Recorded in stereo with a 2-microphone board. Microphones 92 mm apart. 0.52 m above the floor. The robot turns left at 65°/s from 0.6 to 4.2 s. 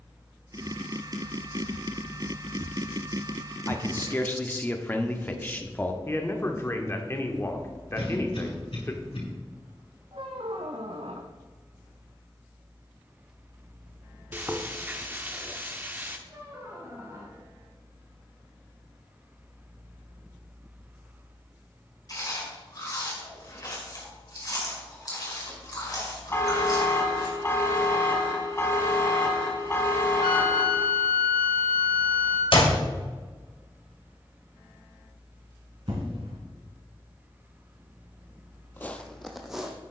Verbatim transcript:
I can scarcely see a friendly face, Sheepfall. He had never dreamed that any walk, that anything could...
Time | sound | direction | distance
3.7 | a man speaking | 25° left (ahead or behind) | 1.0 m
6.1 | a man speaking | 25° left (ahead or behind) | 1.1 m
8.0 | a cough | 70° left (ahead or behind) | 4 m
10.1 | a squeak | 65° right (ahead or behind) | 1.3 m
14.3 | frying | 20° right (ahead or behind) | 1.0 m
16.3 | a squeak | 35° right (ahead or behind) | 2 m
22.1 | chewing | 40° left (ahead or behind) | 5 m
26.3 | a buzzer | 25° left (ahead or behind) | 1.9 m
30.2 | a flute | 70° right (ahead or behind) | 4.5 m
32.5 | a clap | 65° left (ahead or behind) | 2.5 m
35.9 | an explosion | 65° right (ahead or behind) | 3 m
38.8 | footsteps | 20° left (ahead or behind) | 0.8 m